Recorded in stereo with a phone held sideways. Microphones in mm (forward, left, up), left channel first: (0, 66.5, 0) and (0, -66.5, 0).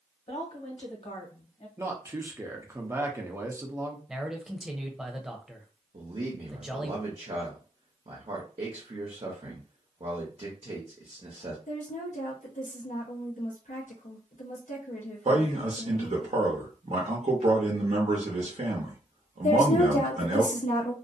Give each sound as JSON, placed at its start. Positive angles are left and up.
{"t": 0.3, "sound": "a woman speaking", "side_deg": 50, "distance_m": 1.0}
{"t": 1.8, "sound": "a man speaking", "side_deg": -20, "distance_m": 0.7}
{"t": 4.1, "sound": "a man speaking", "side_deg": -5, "distance_m": 0.6}
{"t": 5.9, "sound": "a man speaking", "side_deg": -45, "distance_m": 0.9}
{"t": 11.7, "sound": "a woman speaking", "side_deg": 70, "distance_m": 0.7}
{"t": 15.2, "sound": "a man speaking", "side_deg": -55, "distance_m": 0.7}
{"t": 19.4, "sound": "a woman speaking", "side_deg": 65, "distance_m": 0.8}